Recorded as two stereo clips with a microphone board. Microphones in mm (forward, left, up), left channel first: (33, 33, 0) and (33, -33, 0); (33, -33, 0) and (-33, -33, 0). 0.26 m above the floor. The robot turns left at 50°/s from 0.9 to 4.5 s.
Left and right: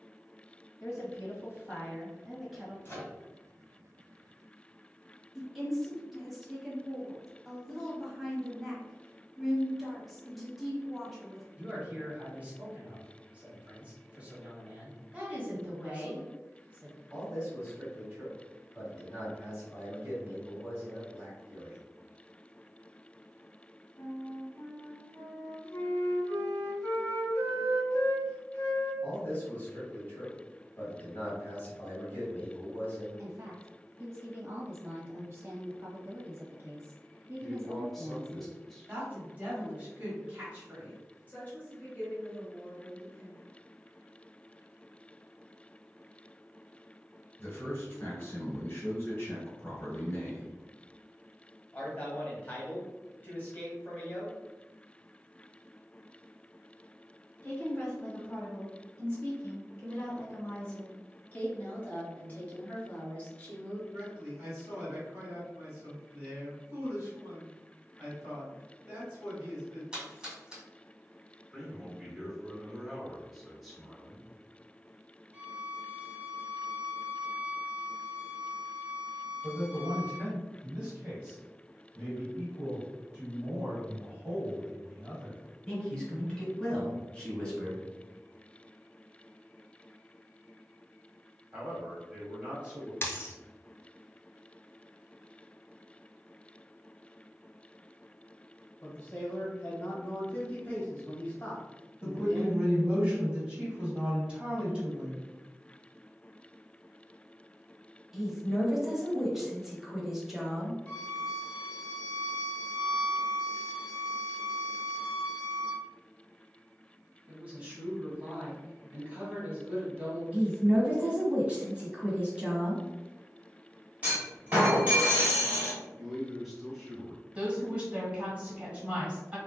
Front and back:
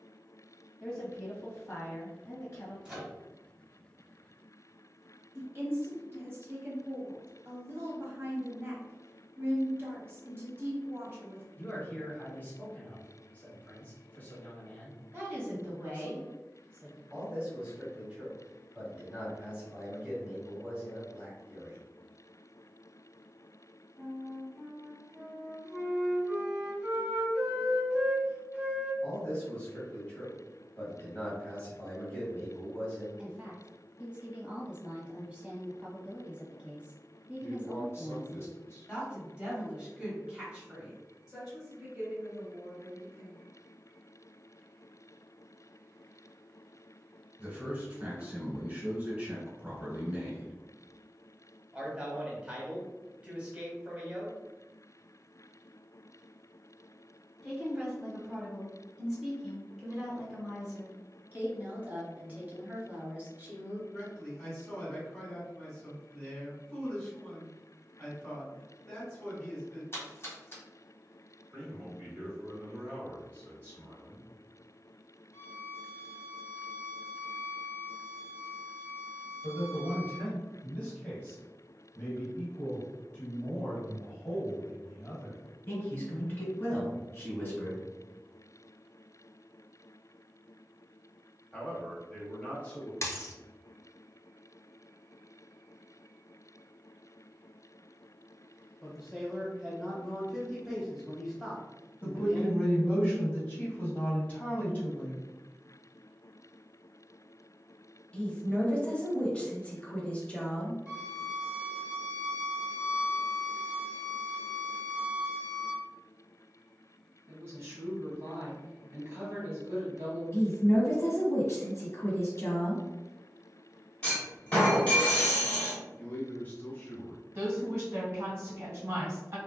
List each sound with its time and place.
0.8 s a woman speaking: 80° left, 1.4 m; by 2.8 s 15° right, 1.4 m
2.9 s a microwave: 110° left, 1.5 m; by 3.1 s 95° left, 1.5 m
5.3 s a woman speaking: straight behind, 1.1 m
11.6 s a man speaking: 40° right, 1.1 m
15.1 s a woman speaking: 150° right, 1.9 m
17.1 s a man speaking: 135° right, 1.6 m
24.0 s a flute: 140° left, 1.1 m
29.0 s a man speaking: 45° left, 1.4 m
33.2 s a woman speaking: 115° right, 1.4 m
37.4 s a man speaking: 5° left, 1.2 m
38.9 s a woman speaking: 125° right, 1.4 m
41.3 s a woman speaking: 110° left, 1.6 m
47.4 s a man speaking: 125° left, 1.7 m
51.7 s a man speaking: 130° left, 1.2 m
57.4 s a woman speaking: 115° left, 1.0 m
61.3 s a woman speaking: 140° left, 1.2 m
63.9 s a man speaking: 55° right, 1.7 m
69.9 s a splash: 20° right, 1.6 m
71.5 s a man speaking: 170° right, 1.7 m
75.3 s a violin: 25° right, 0.6 m
79.4 s a man speaking: 30° right, 1.6 m
85.7 s a man speaking: 20° left, 1.6 m
91.5 s a man speaking: 40° right, 1.4 m
93.0 s a dropped coin: 35° left, 0.6 m
98.8 s a man speaking: 100° left, 1.0 m
102.0 s a woman speaking: 35° right, 1.7 m
108.1 s a woman speaking: 15° right, 0.9 m
110.9 s a violin: 115° left, 1.2 m
117.3 s a woman speaking: 150° right, 1.6 m
120.3 s a woman speaking: 30° right, 1.4 m
124.0 s a clunk: 45° right, 1.7 m
126.0 s a man speaking: 10° right, 1.3 m
127.3 s a woman speaking: 150° right, 1.8 m